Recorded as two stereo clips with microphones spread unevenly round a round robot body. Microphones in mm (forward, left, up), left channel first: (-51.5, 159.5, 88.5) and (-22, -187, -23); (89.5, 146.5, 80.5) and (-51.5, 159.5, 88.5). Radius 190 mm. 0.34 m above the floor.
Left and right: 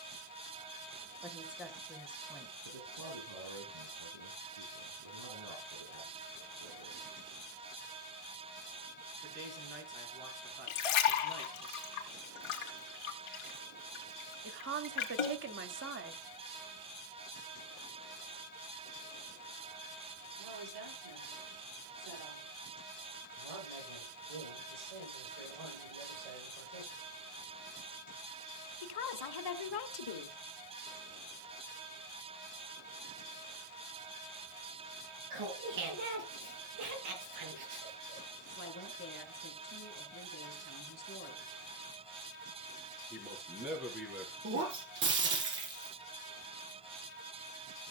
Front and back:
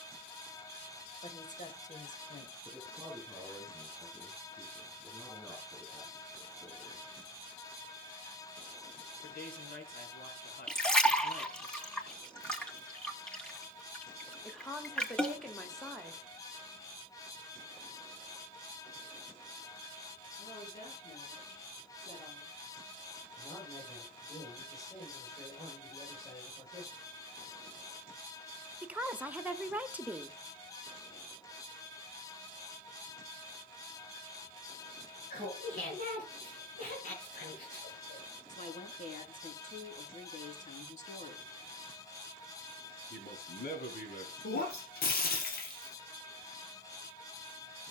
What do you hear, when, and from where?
1.2 s a woman speaking: 10° right, 2.5 m
2.6 s a man speaking: 95° right, 5 m
9.2 s a man speaking: 20° right, 5.5 m
10.7 s a splash: 80° left, 3 m
14.4 s a woman speaking: 90° right, 1.6 m
20.4 s a woman speaking: 70° right, 8.5 m
23.4 s a man speaking: 80° right, 10 m
28.8 s a woman speaking: 95° left, 1.7 m
35.3 s laughter: 45° right, 6.5 m
38.5 s a woman speaking: 30° left, 5 m
43.1 s a man speaking: 5° right, 4.5 m
44.4 s breaking glass: 25° right, 3 m